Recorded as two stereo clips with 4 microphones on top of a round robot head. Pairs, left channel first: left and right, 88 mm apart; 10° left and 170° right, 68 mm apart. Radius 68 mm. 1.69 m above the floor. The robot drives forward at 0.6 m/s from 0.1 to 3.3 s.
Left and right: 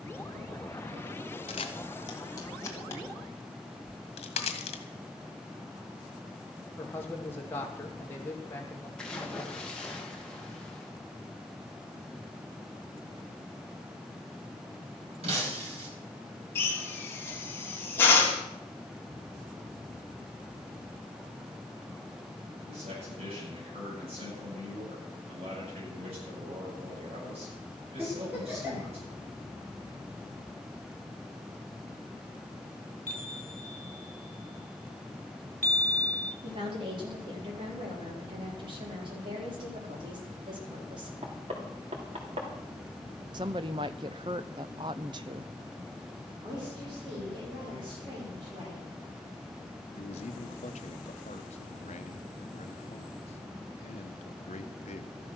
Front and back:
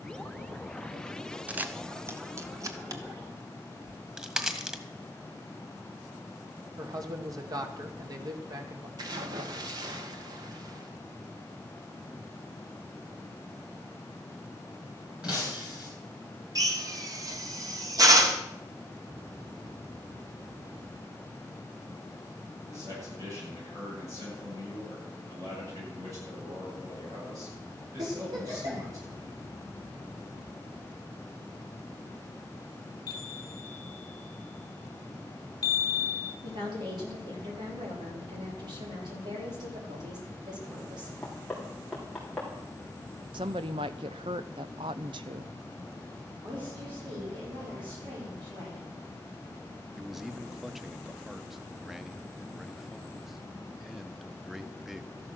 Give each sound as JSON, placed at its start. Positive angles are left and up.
{"t": 1.5, "sound": "a camera shutter", "azimuth_deg": 125, "distance_m": 0.8}
{"t": 3.8, "sound": "a crack", "azimuth_deg": 110, "distance_m": 1.7}
{"t": 6.8, "sound": "a man speaking", "azimuth_deg": 160, "distance_m": 1.9}
{"t": 9.0, "sound": "a splash", "azimuth_deg": 170, "distance_m": 1.4}
{"t": 15.2, "sound": "breaking glass", "azimuth_deg": -90, "distance_m": 3.5}
{"t": 16.6, "sound": "a drill", "azimuth_deg": 160, "distance_m": 1.9}
{"t": 22.7, "sound": "a man speaking", "azimuth_deg": -115, "distance_m": 9.5}
{"t": 28.0, "sound": "a giggle", "azimuth_deg": -165, "distance_m": 5.5}
{"t": 33.1, "sound": "a chime", "azimuth_deg": 20, "distance_m": 1.7}
{"t": 36.4, "sound": "a woman speaking", "azimuth_deg": -135, "distance_m": 4.0}
{"t": 41.2, "sound": "knocking", "azimuth_deg": -75, "distance_m": 3.0}
{"t": 43.3, "sound": "a woman speaking", "azimuth_deg": -140, "distance_m": 0.5}
{"t": 46.4, "sound": "a woman speaking", "azimuth_deg": -140, "distance_m": 5.0}
{"t": 50.0, "sound": "a man speaking", "azimuth_deg": 105, "distance_m": 0.9}